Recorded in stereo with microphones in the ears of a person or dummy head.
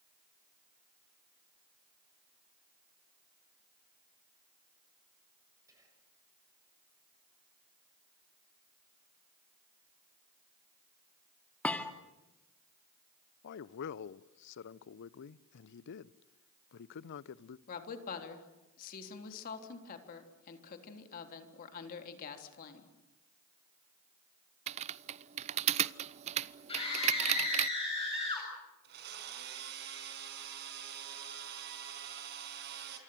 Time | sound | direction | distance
5.7 | whispering | 15° right (ahead or behind) | 6.5 m
11.6 | a thud | 5° left (ahead or behind) | 1.6 m
13.4 | a man speaking | 65° left (ahead or behind) | 0.9 m
17.7 | a woman speaking | 50° left (ahead or behind) | 3.5 m
24.7 | typing on a keyboard | 35° right (ahead or behind) | 0.6 m
26.7 | a scream | 30° left (ahead or behind) | 8 m
28.8 | a blender | 55° right (ahead or behind) | 4 m